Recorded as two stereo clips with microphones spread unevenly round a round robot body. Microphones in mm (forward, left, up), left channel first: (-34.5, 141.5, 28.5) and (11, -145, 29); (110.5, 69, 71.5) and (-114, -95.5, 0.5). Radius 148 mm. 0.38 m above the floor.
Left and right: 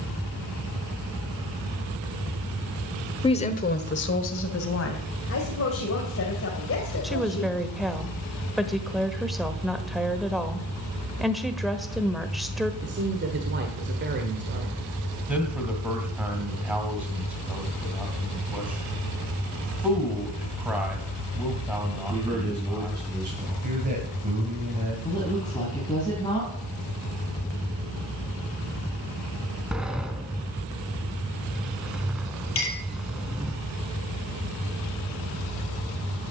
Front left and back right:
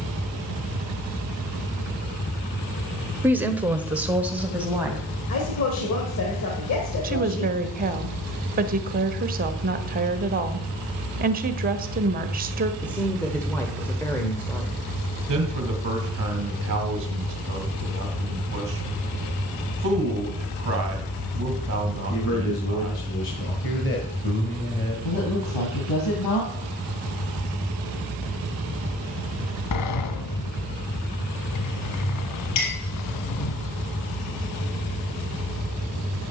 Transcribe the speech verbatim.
Please influence the sources of his life. I suppose she won't set herself against it. She was very pale, but declared herself not tired at all, and she dressed and marched sturdily. It seemed that his wife was a very intelligent. Then for the first time the talisman spoke without any question. Fool, cried, wilt thou not? He heard his voice whisper. Hear that booming ahead? Well, it looks like it, does it not?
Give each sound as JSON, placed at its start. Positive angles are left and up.
{"t": 3.2, "sound": "a woman speaking", "azimuth_deg": 160, "distance_m": 1.0}
{"t": 5.3, "sound": "a woman speaking", "azimuth_deg": 65, "distance_m": 2.5}
{"t": 7.0, "sound": "a woman speaking", "azimuth_deg": -170, "distance_m": 1.4}
{"t": 12.8, "sound": "a man speaking", "azimuth_deg": -60, "distance_m": 1.7}
{"t": 15.3, "sound": "a man speaking", "azimuth_deg": -170, "distance_m": 2.0}
{"t": 22.1, "sound": "a man speaking", "azimuth_deg": -5, "distance_m": 4.0}
{"t": 23.6, "sound": "a man speaking", "azimuth_deg": -20, "distance_m": 2.5}
{"t": 25.1, "sound": "a woman speaking", "azimuth_deg": 25, "distance_m": 3.0}
{"t": 29.7, "sound": "a sliding door", "azimuth_deg": 5, "distance_m": 0.9}
{"t": 32.5, "sound": "a clink", "azimuth_deg": 55, "distance_m": 7.0}